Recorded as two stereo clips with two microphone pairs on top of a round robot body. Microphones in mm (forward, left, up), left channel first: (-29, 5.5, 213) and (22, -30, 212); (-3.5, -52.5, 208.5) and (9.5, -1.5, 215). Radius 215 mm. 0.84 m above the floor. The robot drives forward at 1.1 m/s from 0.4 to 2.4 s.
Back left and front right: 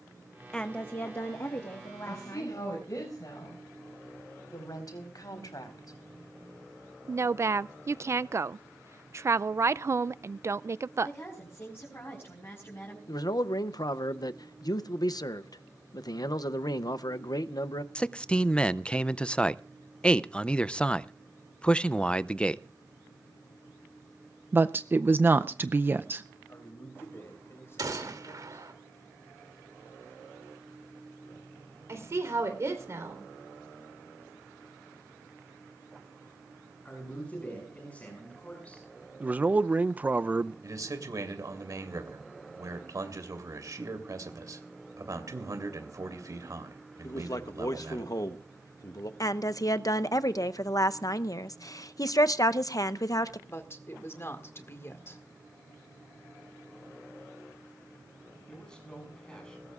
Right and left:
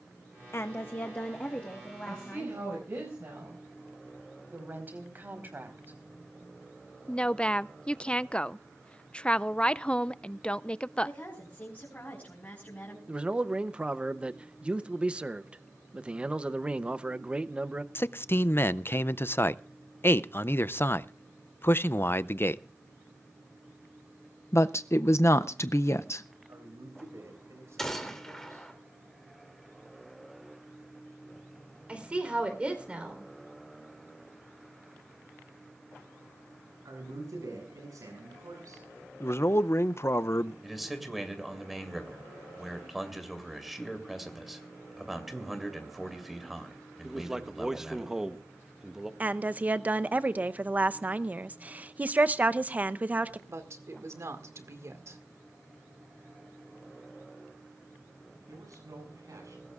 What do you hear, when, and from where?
0.5 s a woman speaking: 135° right, 0.6 m; by 2.7 s 170° right, 2.5 m
2.1 s a woman speaking: 110° left, 5 m; by 3.6 s 115° left, 5.5 m
4.5 s a woman speaking: 130° left, 4 m
7.1 s a woman speaking: 50° right, 0.5 m
11.0 s a woman speaking: 160° right, 5 m
13.1 s a man speaking: 150° left, 0.7 m
17.9 s a man speaking: 140° right, 0.6 m
24.5 s a woman speaking: 85° right, 0.6 m
26.5 s a man speaking: 100° left, 3 m
27.8 s a gunshot: 25° right, 2.5 m
31.9 s a woman speaking: 5° left, 3.5 m
36.9 s a man speaking: 75° left, 6.5 m
39.2 s a man speaking: 95° right, 0.7 m
40.6 s a man speaking: 15° right, 2.5 m
47.0 s a man speaking: 160° left, 1.1 m
49.2 s a woman speaking: 140° left, 0.8 m
53.5 s a woman speaking: 100° left, 2.0 m
58.5 s a man speaking: 70° left, 7.5 m